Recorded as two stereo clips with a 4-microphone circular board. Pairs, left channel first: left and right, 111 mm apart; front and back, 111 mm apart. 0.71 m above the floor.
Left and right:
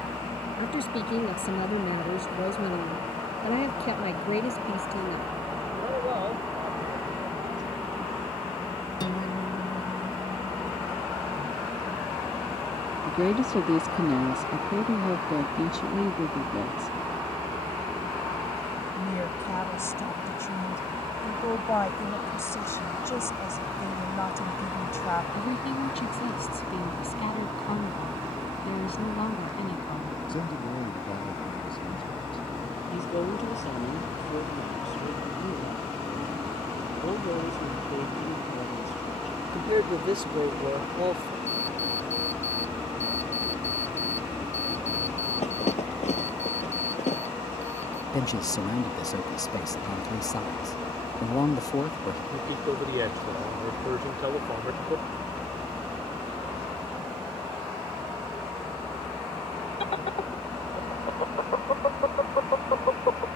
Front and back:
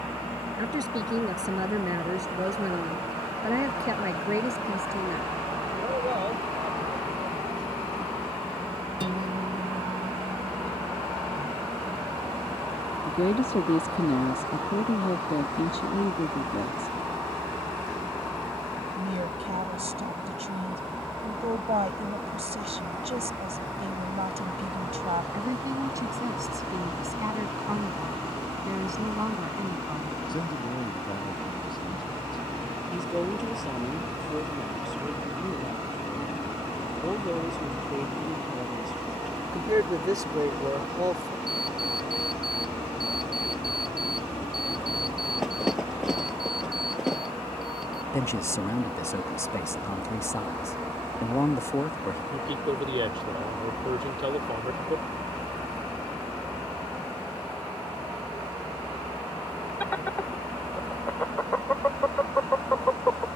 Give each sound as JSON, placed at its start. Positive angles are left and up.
{"t": 0.6, "sound": "a woman speaking", "azimuth_deg": 125}
{"t": 5.8, "sound": "a man speaking", "azimuth_deg": -135}
{"t": 9.0, "sound": "a guitar", "azimuth_deg": 140}
{"t": 13.0, "sound": "a woman speaking", "azimuth_deg": -10}
{"t": 19.0, "sound": "a woman speaking", "azimuth_deg": 155}
{"t": 25.3, "sound": "a woman speaking", "azimuth_deg": 120}
{"t": 30.3, "sound": "a man speaking", "azimuth_deg": 50}
{"t": 32.9, "sound": "a woman speaking", "azimuth_deg": 90}
{"t": 39.5, "sound": "a man speaking", "azimuth_deg": -125}
{"t": 41.5, "sound": "an alarm clock", "azimuth_deg": 95}
{"t": 48.1, "sound": "a man speaking", "azimuth_deg": 55}
{"t": 52.3, "sound": "a man speaking", "azimuth_deg": -145}
{"t": 59.8, "sound": "laughter", "azimuth_deg": 75}